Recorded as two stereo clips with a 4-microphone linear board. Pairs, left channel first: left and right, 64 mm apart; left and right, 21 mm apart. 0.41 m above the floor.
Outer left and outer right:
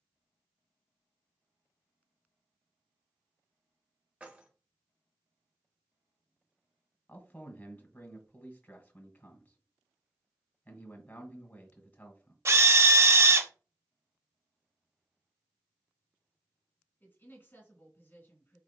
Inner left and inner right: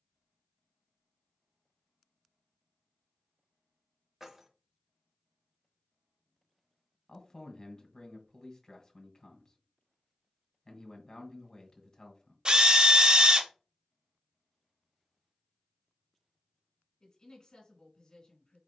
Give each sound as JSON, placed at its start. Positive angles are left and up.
{"t": 4.2, "sound": "keys jangling", "side_deg": -20, "distance_m": 1.0}
{"t": 7.1, "sound": "a man speaking", "side_deg": 30, "distance_m": 1.5}
{"t": 12.4, "sound": "a drill", "side_deg": -45, "distance_m": 0.6}
{"t": 17.0, "sound": "a woman speaking", "side_deg": 35, "distance_m": 2.5}